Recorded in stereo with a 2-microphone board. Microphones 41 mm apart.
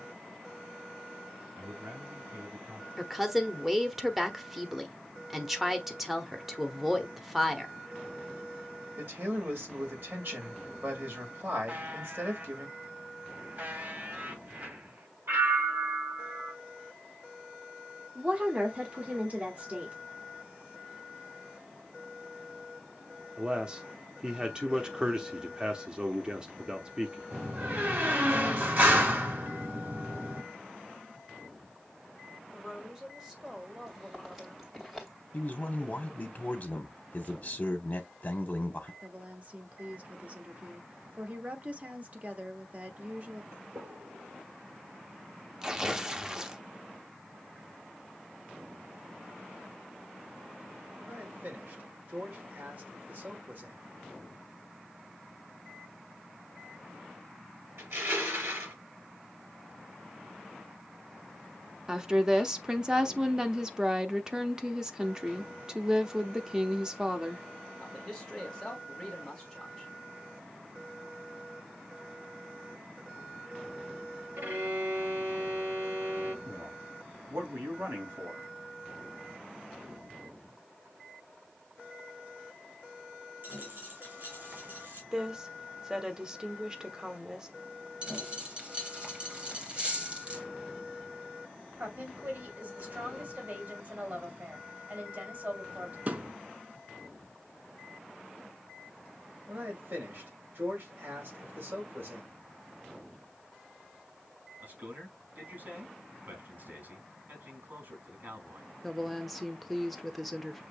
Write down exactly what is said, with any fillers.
Her cousin waved her back feebly and tried to tell her to avoid the fire. The tailor listened with attention, but his reply, instead of giving What on earth had put him into that state? Alas, he had too much courtesy to pass his own guest without speaking. Rose and the skull love one another. He was running wildly towards them, his absurd neck dangling behind. The Valance seemed pleased with his interview, for he rubbed his hands together with that usual... When I had finished, George asked if the soap was in. After this, Prince Asmund and his bride returned to his country to live with the king his father. Of the history itself, the reader must judge. Well, what were you running for? This, said a distinguished economist, propinquity is the strongest of agents in a love affair, and in Dennis Oglethorpe's... When I had finished, George asked if the soap was in. A schooner, did you say? Questioned Stacy, edging closer to the cowboy. The Valance seemed pleased with his interview.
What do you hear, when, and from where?
1.6 s a man speaking: 75° right (ahead or behind), 5 m
3.0 s a woman speaking: 5° right (ahead or behind), 1.0 m
9.0 s a man speaking: 65° right (ahead or behind), 2.5 m
11.7 s a buzzer: 55° right (ahead or behind), 2.5 m
15.3 s a bell: 80° right, 5 m
18.1 s a woman speaking: 35° right (ahead or behind), 1.5 m
23.4 s a man speaking: 20° right (ahead or behind), 0.9 m
27.3 s a door slam: 55° right (ahead or behind), 1.2 m
32.5 s a woman speaking: 10° right (ahead or behind), 2 m
33.9 s chewing: 5° right (ahead or behind), 2 m
35.3 s a man speaking: 40° left (ahead or behind), 1.0 m
39.0 s a woman speaking: 40° right (ahead or behind), 1.0 m
43.5 s a gunshot: 85° right, 4 m
45.6 s tearing paper: 15° right (ahead or behind), 0.5 m
51.0 s a man speaking: 50° right (ahead or behind), 1.6 m
57.8 s crushing: 85° right, 4 m
61.9 s a woman speaking: 20° right (ahead or behind), 0.7 m
67.8 s a man speaking: centre (ahead or behind), 1.8 m
74.4 s a violin: 75° right (ahead or behind), 5 m
76.5 s a man speaking: 75° right (ahead or behind), 2.5 m
83.4 s a dropped coin: 50° right (ahead or behind), 2.5 m
85.1 s a woman speaking: 20° right (ahead or behind), 1.1 m
88.0 s a dropped coin: 30° right (ahead or behind), 1.9 m
91.8 s a woman speaking: 50° right (ahead or behind), 2.5 m
96.1 s a thud: 40° right (ahead or behind), 0.6 m
99.5 s a man speaking: 60° right (ahead or behind), 2.5 m
104.6 s a man speaking: 60° right (ahead or behind), 4.5 m
108.8 s a woman speaking: centre (ahead or behind), 0.9 m